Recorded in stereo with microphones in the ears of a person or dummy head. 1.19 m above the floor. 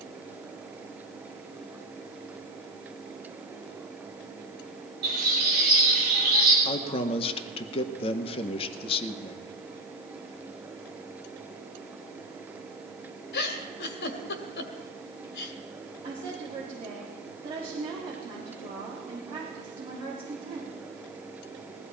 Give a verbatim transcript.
I promised to get them finished this evening. I said to her today that I should now have time to draw and practice to my heart's content.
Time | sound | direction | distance
5.0 | a bird | 50° right (ahead or behind) | 6 m
6.7 | a man speaking | 30° left (ahead or behind) | 1.3 m
13.3 | a giggle | 65° left (ahead or behind) | 1.8 m
16.0 | a woman speaking | 20° right (ahead or behind) | 3 m